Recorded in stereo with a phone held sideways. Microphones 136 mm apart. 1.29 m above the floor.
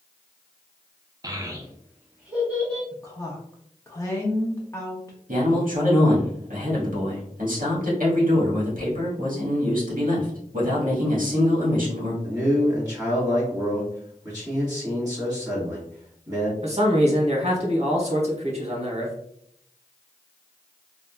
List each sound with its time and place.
1.2 s a child speaking: 25° right (ahead or behind), 0.6 m; by 2.8 s 5° right (ahead or behind), 1.0 m
2.9 s a woman speaking: 25° left (ahead or behind), 0.5 m
5.3 s a man speaking: 80° right, 1.4 m
12.2 s a man speaking: 25° right (ahead or behind), 1.8 m
16.6 s a man speaking: 50° right (ahead or behind), 1.0 m